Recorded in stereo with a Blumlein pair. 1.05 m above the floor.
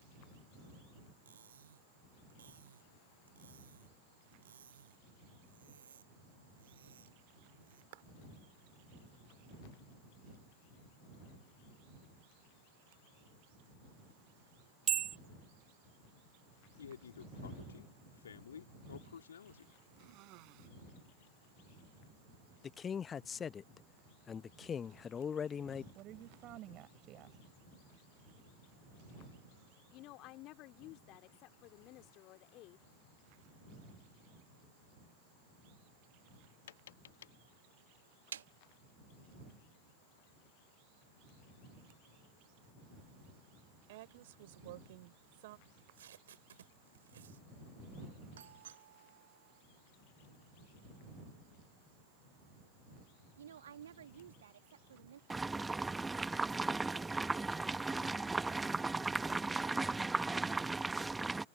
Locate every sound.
1.2 s cutlery clinking: 65° right
7.9 s a clap: 50° right
14.9 s a bell: 25° right
16.8 s a man speaking: 65° left
20.0 s a cough: 40° right
22.6 s a man speaking: 20° left
25.9 s a woman speaking: 35° right
29.9 s a woman speaking: 40° left
36.7 s tapping: 60° left
38.3 s a snare drum: 65° right
43.9 s a woman speaking: 50° right
45.7 s tape being pulled: 65° right
48.4 s a doorbell: 60° right
53.4 s a woman speaking: 65° right
55.3 s boiling: 5° right